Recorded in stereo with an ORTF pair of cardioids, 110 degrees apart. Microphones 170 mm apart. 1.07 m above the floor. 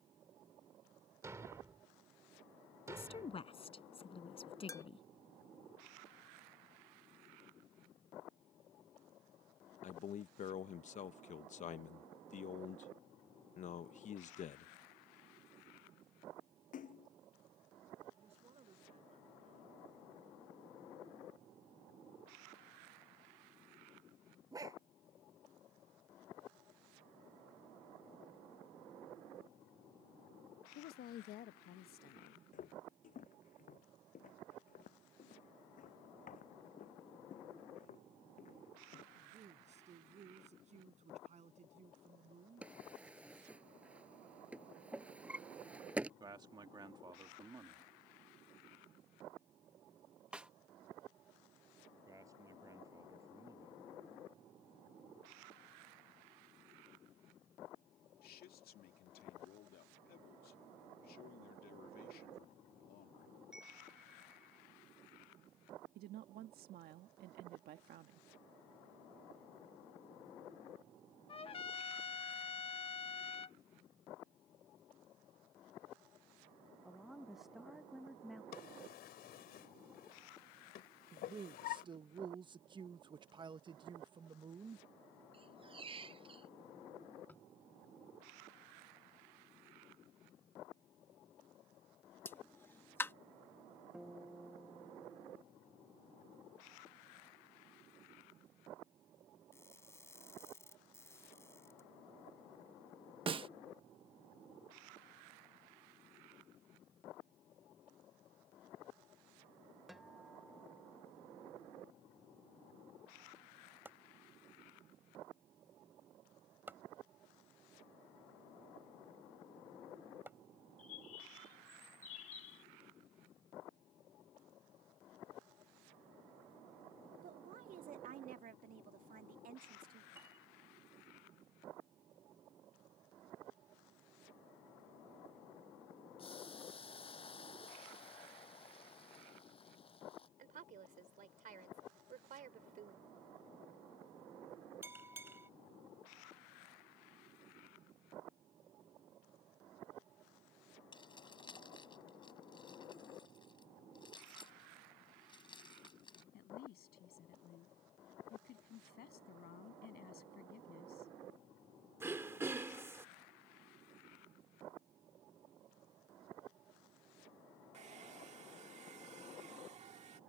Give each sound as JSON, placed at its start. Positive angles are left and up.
{"t": 1.2, "sound": "a thud", "azimuth_deg": -20}
{"t": 2.9, "sound": "a woman speaking", "azimuth_deg": 30}
{"t": 4.7, "sound": "dishes clattering", "azimuth_deg": 15}
{"t": 9.8, "sound": "a man speaking", "azimuth_deg": 45}
{"t": 16.7, "sound": "a splash", "azimuth_deg": 50}
{"t": 18.2, "sound": "a woman speaking", "azimuth_deg": -35}
{"t": 24.5, "sound": "a dog barking", "azimuth_deg": -20}
{"t": 30.8, "sound": "a woman speaking", "azimuth_deg": 65}
{"t": 32.5, "sound": "footsteps", "azimuth_deg": 50}
{"t": 39.1, "sound": "a man speaking", "azimuth_deg": -40}
{"t": 42.6, "sound": "a drawer", "azimuth_deg": -10}
{"t": 46.2, "sound": "a man speaking", "azimuth_deg": -25}
{"t": 50.3, "sound": "a snare drum", "azimuth_deg": -5}
{"t": 52.1, "sound": "a man speaking", "azimuth_deg": -20}
{"t": 58.2, "sound": "a man speaking", "azimuth_deg": 65}
{"t": 63.5, "sound": "a chime", "azimuth_deg": -5}
{"t": 66.0, "sound": "a woman speaking", "azimuth_deg": -70}
{"t": 71.3, "sound": "a trumpet", "azimuth_deg": 35}
{"t": 76.8, "sound": "a woman speaking", "azimuth_deg": 0}
{"t": 78.5, "sound": "a drawer", "azimuth_deg": 65}
{"t": 81.1, "sound": "a man speaking", "azimuth_deg": -30}
{"t": 85.3, "sound": "a squeak", "azimuth_deg": -30}
{"t": 87.3, "sound": "tapping", "azimuth_deg": 10}
{"t": 92.2, "sound": "a pop", "azimuth_deg": 15}
{"t": 93.9, "sound": "a guitar", "azimuth_deg": -5}
{"t": 99.5, "sound": "crushing", "azimuth_deg": 15}
{"t": 103.3, "sound": "a snare drum", "azimuth_deg": -35}
{"t": 109.9, "sound": "a guitar", "azimuth_deg": 0}
{"t": 113.8, "sound": "chopping", "azimuth_deg": -10}
{"t": 120.8, "sound": "a bird", "azimuth_deg": 45}
{"t": 127.2, "sound": "a woman speaking", "azimuth_deg": -55}
{"t": 130.2, "sound": "a piano", "azimuth_deg": -15}
{"t": 136.2, "sound": "boiling", "azimuth_deg": 30}
{"t": 140.4, "sound": "a woman speaking", "azimuth_deg": -50}
{"t": 144.8, "sound": "a bell", "azimuth_deg": -15}
{"t": 150.9, "sound": "keys jangling", "azimuth_deg": 25}
{"t": 156.3, "sound": "a woman speaking", "azimuth_deg": 65}
{"t": 162.0, "sound": "throat clearing", "azimuth_deg": -15}
{"t": 167.7, "sound": "a hair dryer", "azimuth_deg": -45}